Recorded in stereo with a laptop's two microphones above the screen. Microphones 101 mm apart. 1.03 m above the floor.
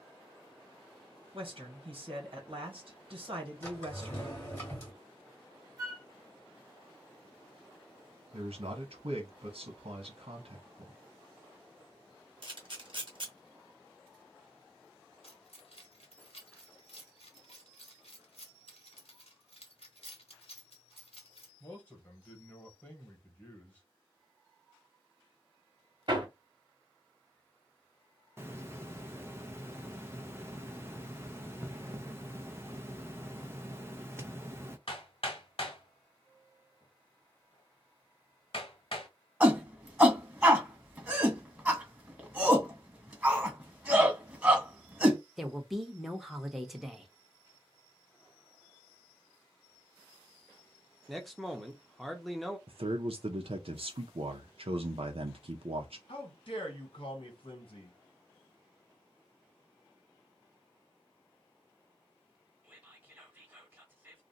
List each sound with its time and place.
1.3 s a man speaking: 60° right (ahead or behind), 1.2 m
3.6 s a drawer: 20° left (ahead or behind), 1.1 m
5.8 s a flute: 35° right (ahead or behind), 1.2 m
8.3 s a man speaking: 65° right (ahead or behind), 1.3 m
12.4 s a camera shutter: 55° right (ahead or behind), 1.3 m
15.2 s keys jangling: 75° left (ahead or behind), 1.1 m
21.6 s a man speaking: 15° left (ahead or behind), 1.1 m
26.1 s hammering: 50° right (ahead or behind), 1.1 m
28.4 s a hiss: 25° right (ahead or behind), 0.6 m
34.9 s hammering: 65° left (ahead or behind), 1.4 m
39.4 s a shout: 15° right (ahead or behind), 1.5 m
45.4 s a woman speaking: centre (ahead or behind), 0.9 m
51.1 s a man speaking: centre (ahead or behind), 0.5 m
52.7 s a man speaking: 70° right (ahead or behind), 0.5 m
56.1 s a man speaking: 60° left (ahead or behind), 1.3 m
62.6 s whispering: 20° right (ahead or behind), 1.4 m